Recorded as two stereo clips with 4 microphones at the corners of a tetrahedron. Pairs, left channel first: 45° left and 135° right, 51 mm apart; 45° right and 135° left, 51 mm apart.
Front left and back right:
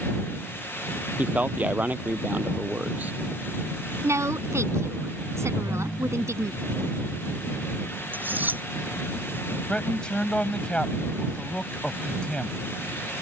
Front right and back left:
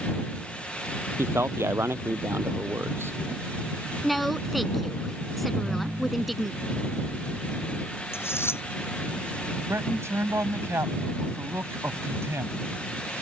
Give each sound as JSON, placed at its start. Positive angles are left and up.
{"t": 1.2, "sound": "a man speaking", "azimuth_deg": 165}
{"t": 4.0, "sound": "a woman speaking", "azimuth_deg": -135}
{"t": 5.5, "sound": "a ringtone", "azimuth_deg": 35}
{"t": 8.1, "sound": "cutlery clinking", "azimuth_deg": -85}
{"t": 9.7, "sound": "a man speaking", "azimuth_deg": 115}